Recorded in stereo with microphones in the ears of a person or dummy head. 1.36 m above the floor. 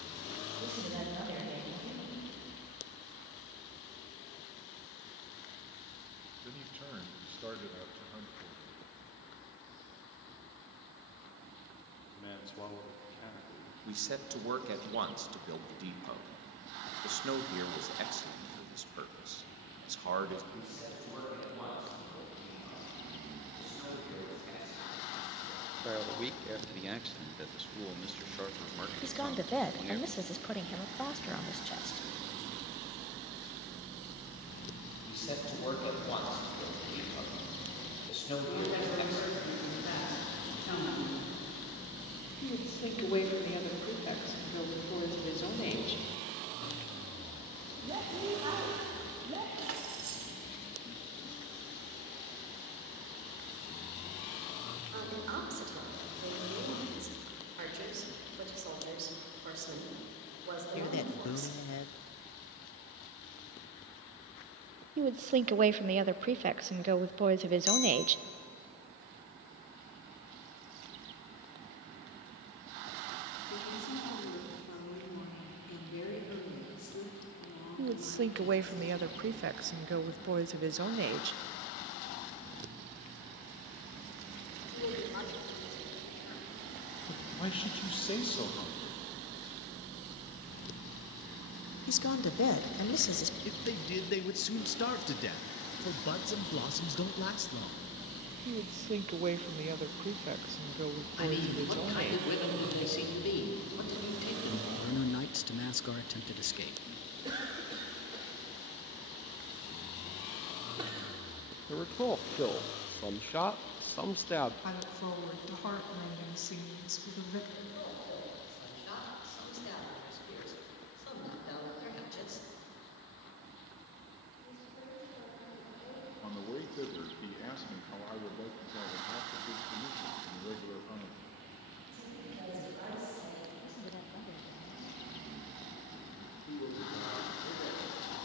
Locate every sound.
0.6 s a woman speaking: 45° right (ahead or behind), 7 m
6.4 s a man speaking: 10° right (ahead or behind), 1.7 m
12.2 s a man speaking: 20° left (ahead or behind), 3 m
13.8 s a man speaking: 65° right (ahead or behind), 1.4 m
20.5 s a man speaking: 5° right (ahead or behind), 9.5 m
25.8 s a man speaking: 10° right (ahead or behind), 1.2 m
29.0 s a woman speaking: centre (ahead or behind), 0.8 m
35.0 s a man speaking: 25° left (ahead or behind), 6.5 m
38.4 s a man speaking: 55° left (ahead or behind), 8.5 m
42.4 s a woman speaking: 30° left (ahead or behind), 3.5 m
47.8 s a woman speaking: 30° right (ahead or behind), 3.5 m
49.6 s keys jangling: 80° right, 3 m
54.9 s a woman speaking: 55° right (ahead or behind), 4 m
60.8 s a man speaking: 70° left (ahead or behind), 0.7 m
65.0 s a woman speaking: 45° right (ahead or behind), 0.7 m
67.7 s a clink: 55° left (ahead or behind), 4 m
73.5 s a woman speaking: 75° left (ahead or behind), 3 m
77.8 s a woman speaking: 60° right (ahead or behind), 0.7 m
84.7 s a woman speaking: 80° left, 4 m
87.1 s a man speaking: 25° left (ahead or behind), 2.0 m
91.9 s a woman speaking: 70° left (ahead or behind), 1.0 m
93.5 s a man speaking: 50° left (ahead or behind), 0.8 m
98.5 s a woman speaking: 35° right (ahead or behind), 0.5 m
101.2 s a man speaking: 85° left, 4 m
104.8 s a man speaking: 55° left (ahead or behind), 0.5 m
107.2 s a cough: 25° right (ahead or behind), 4.5 m
111.7 s a man speaking: 5° left (ahead or behind), 0.6 m
114.6 s a woman speaking: 65° left (ahead or behind), 2.0 m
117.5 s a man speaking: 65° left (ahead or behind), 5.5 m
124.4 s a woman speaking: 35° left (ahead or behind), 5 m
126.2 s a man speaking: 15° left (ahead or behind), 1.5 m
131.9 s a woman speaking: 50° right (ahead or behind), 8.5 m
133.6 s a woman speaking: 50° left (ahead or behind), 1.7 m
136.5 s a man speaking: 75° left (ahead or behind), 4.5 m